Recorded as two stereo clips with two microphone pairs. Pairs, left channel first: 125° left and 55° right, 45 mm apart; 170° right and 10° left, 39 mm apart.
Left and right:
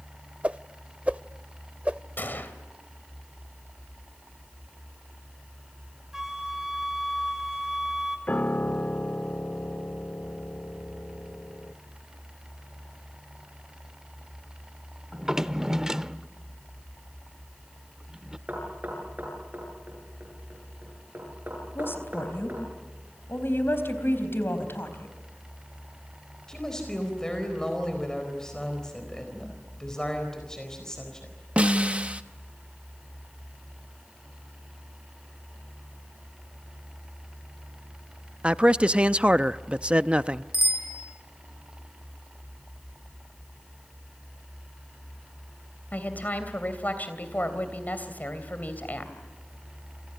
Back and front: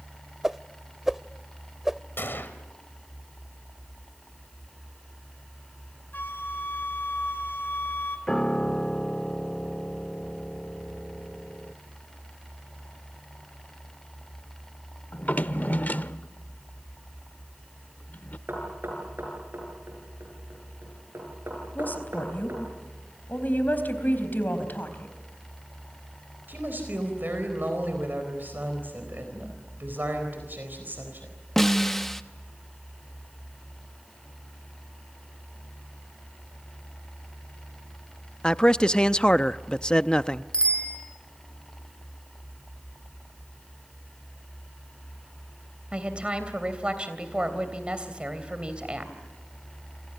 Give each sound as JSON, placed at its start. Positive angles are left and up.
{"t": 0.4, "sound": "a whoosh", "azimuth_deg": -65, "distance_m": 0.5}
{"t": 2.2, "sound": "a gunshot", "azimuth_deg": 165, "distance_m": 1.7}
{"t": 6.1, "sound": "a flute", "azimuth_deg": -135, "distance_m": 1.7}
{"t": 8.3, "sound": "a piano", "azimuth_deg": 135, "distance_m": 0.6}
{"t": 15.1, "sound": "a drawer", "azimuth_deg": -130, "distance_m": 0.6}
{"t": 18.5, "sound": "knocking", "azimuth_deg": -5, "distance_m": 8.5}
{"t": 21.8, "sound": "a woman speaking", "azimuth_deg": 155, "distance_m": 4.0}
{"t": 26.5, "sound": "a woman speaking", "azimuth_deg": 45, "distance_m": 4.0}
{"t": 31.6, "sound": "a snare drum", "azimuth_deg": -95, "distance_m": 1.0}
{"t": 38.4, "sound": "a man speaking", "azimuth_deg": -115, "distance_m": 0.6}
{"t": 40.5, "sound": "a bicycle bell", "azimuth_deg": 130, "distance_m": 7.0}
{"t": 45.9, "sound": "a woman speaking", "azimuth_deg": 75, "distance_m": 3.0}